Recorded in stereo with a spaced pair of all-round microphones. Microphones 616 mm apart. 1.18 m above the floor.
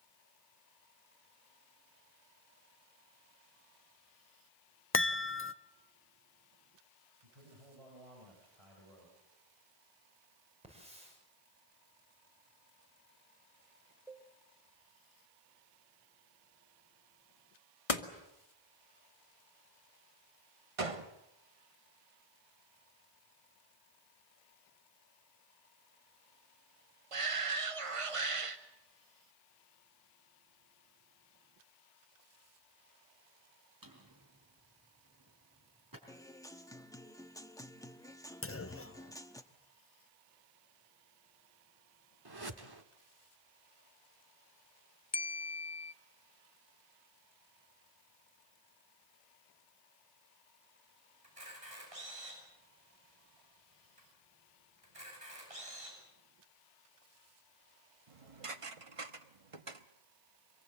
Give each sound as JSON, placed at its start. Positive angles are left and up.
{"t": 4.9, "sound": "a chime", "side_deg": 20, "distance_m": 0.6}
{"t": 7.2, "sound": "a man speaking", "side_deg": -60, "distance_m": 5.5}
{"t": 10.6, "sound": "a hiss", "side_deg": -10, "distance_m": 6.0}
{"t": 14.1, "sound": "a cowbell", "side_deg": -5, "distance_m": 2.5}
{"t": 17.9, "sound": "a door slam", "side_deg": 65, "distance_m": 1.7}
{"t": 20.8, "sound": "a gunshot", "side_deg": -60, "distance_m": 1.5}
{"t": 27.1, "sound": "a shout", "side_deg": -60, "distance_m": 1.0}
{"t": 33.8, "sound": "a drawer", "side_deg": -35, "distance_m": 5.5}
{"t": 36.1, "sound": "a guitar", "side_deg": 5, "distance_m": 1.1}
{"t": 38.4, "sound": "a clunk", "side_deg": 25, "distance_m": 0.6}
{"t": 42.2, "sound": "a whoosh", "side_deg": -40, "distance_m": 1.4}
{"t": 45.1, "sound": "a bell", "side_deg": 25, "distance_m": 0.8}
{"t": 51.2, "sound": "a camera shutter", "side_deg": -65, "distance_m": 9.0}
{"t": 58.1, "sound": "dishes clattering", "side_deg": -55, "distance_m": 1.2}